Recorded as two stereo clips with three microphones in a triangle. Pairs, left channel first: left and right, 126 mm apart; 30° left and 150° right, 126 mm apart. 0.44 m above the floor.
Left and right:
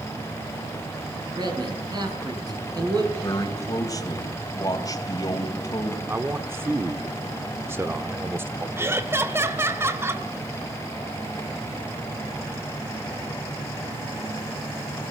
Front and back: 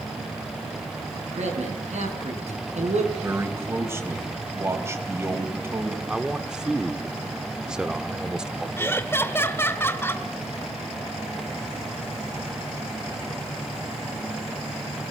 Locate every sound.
1.4 s a man speaking: 140° right, 6.5 m; by 3.1 s 145° right, 5.5 m
3.2 s a man speaking: 145° left, 3 m
6.1 s a man speaking: 80° right, 0.9 m
8.8 s laughter: 30° right, 1.6 m